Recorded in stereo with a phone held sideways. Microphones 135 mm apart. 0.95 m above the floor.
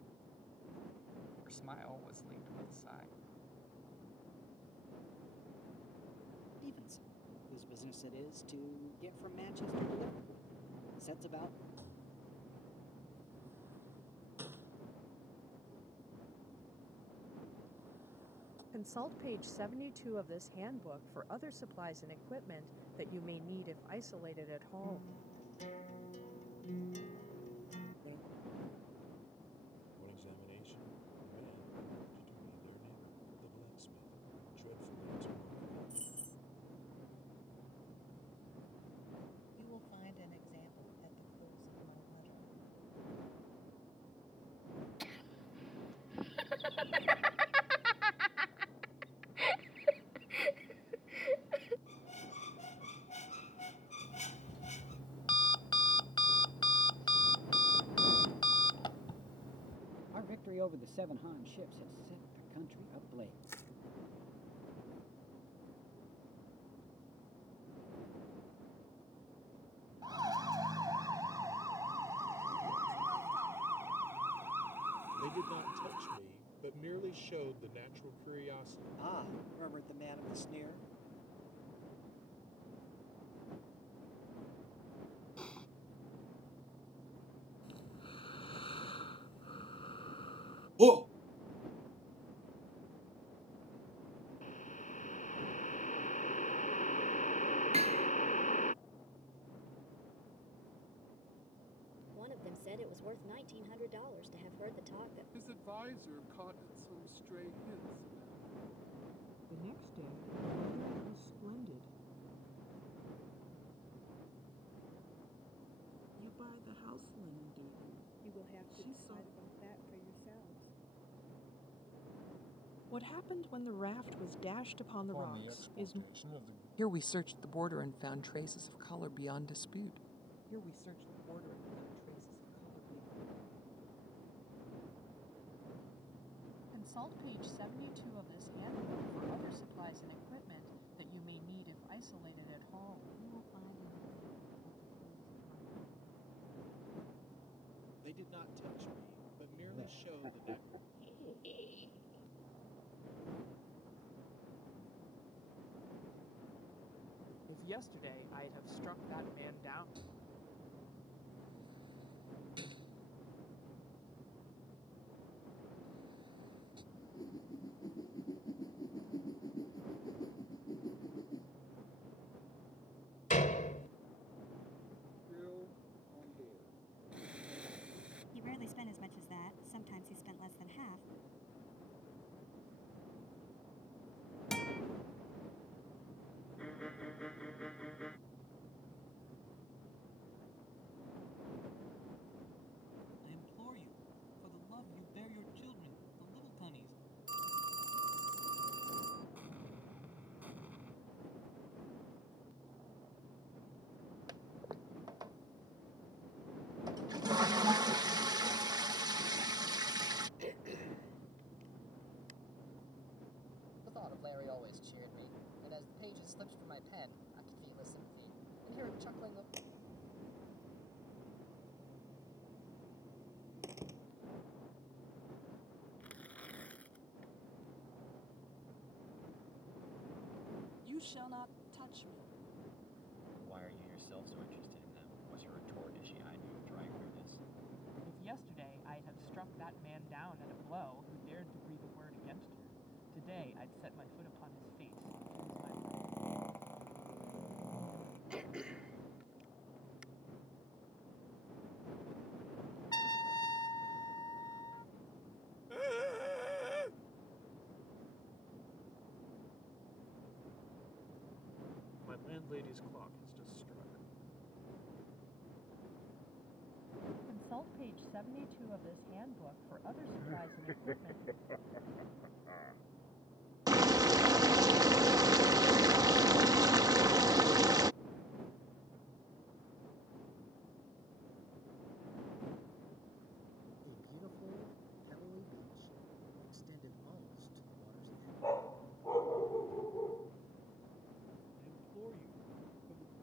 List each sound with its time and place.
1.4 s a man speaking: 10° left (ahead or behind)
6.6 s a man speaking: 60° left (ahead or behind)
11.8 s a rattle: 15° right (ahead or behind)
18.7 s a woman speaking: 25° right (ahead or behind)
24.8 s a guitar: 70° left (ahead or behind)
28.1 s a bicycle bell: 40° right (ahead or behind)
30.0 s a man speaking: 60° left (ahead or behind)
35.9 s keys jangling: 80° left
39.6 s a woman speaking: 85° left
45.0 s laughter: centre (ahead or behind)
51.9 s a squeak: 65° left (ahead or behind)
54.0 s an alarm clock: 40° left (ahead or behind)
60.1 s a man speaking: 75° right (ahead or behind)
63.4 s crushing: 20° left (ahead or behind)
70.0 s a siren: 30° right (ahead or behind); by 76.2 s 15° right (ahead or behind)
75.2 s a man speaking: 75° right (ahead or behind)
79.0 s a man speaking: 70° left (ahead or behind)
85.4 s typing on a keyboard: 10° left (ahead or behind)
87.6 s breathing: 45° left (ahead or behind)
90.8 s a shout: 55° right (ahead or behind)
94.4 s a whoosh: 80° left
97.7 s hammering: 55° right (ahead or behind)
102.1 s a woman speaking: 85° right
105.3 s a woman speaking: 15° right (ahead or behind)
109.5 s a woman speaking: 50° right (ahead or behind)
116.2 s a woman speaking: 40° right (ahead or behind)
118.2 s a woman speaking: 15° left (ahead or behind)
122.9 s a woman speaking: 45° left (ahead or behind)
125.0 s a man speaking: 40° right (ahead or behind)
126.8 s a woman speaking: 35° left (ahead or behind)
130.5 s a woman speaking: 55° left (ahead or behind)
136.7 s a woman speaking: 35° right (ahead or behind)
143.2 s a woman speaking: 35° left (ahead or behind)
148.0 s a man speaking: 60° right (ahead or behind)
149.6 s laughter: 40° right (ahead or behind)
151.0 s a squeak: 75° left (ahead or behind)
157.5 s a woman speaking: 30° left (ahead or behind)
159.9 s a rattle: 40° right (ahead or behind)
166.9 s a whoosh: 30° left (ahead or behind)
173.3 s a door slam: 85° left
175.3 s a drill: 10° right (ahead or behind)
178.3 s a woman speaking: 65° left (ahead or behind)
184.5 s a guitar: 5° left (ahead or behind)
186.6 s a violin: 5° left (ahead or behind)
193.2 s a man speaking: 65° left (ahead or behind)
197.3 s a phone ringing: 35° right (ahead or behind)
199.3 s an explosion: 10° right (ahead or behind)
204.3 s a toilet flushing: 30° right (ahead or behind)
210.4 s throat clearing: 85° right
213.9 s a man speaking: 35° right (ahead or behind)
219.5 s a door slam: 20° right (ahead or behind)
226.0 s tearing paper: 10° left (ahead or behind)
230.8 s a woman speaking: 40° right (ahead or behind)
233.4 s a man speaking: 10° right (ahead or behind)
238.1 s a woman speaking: 5° right (ahead or behind)
244.9 s a zipper: 20° left (ahead or behind)
248.3 s throat clearing: 5° right (ahead or behind)
252.9 s a trumpet: 35° left (ahead or behind)
255.7 s a scream: centre (ahead or behind)
262.1 s a man speaking: 10° left (ahead or behind)
267.3 s a woman speaking: 10° right (ahead or behind)
270.1 s laughter: 30° left (ahead or behind)
273.7 s boiling: 30° right (ahead or behind)
283.8 s a man speaking: 30° right (ahead or behind)
288.4 s a dog barking: 25° left (ahead or behind)
291.6 s a man speaking: 5° left (ahead or behind)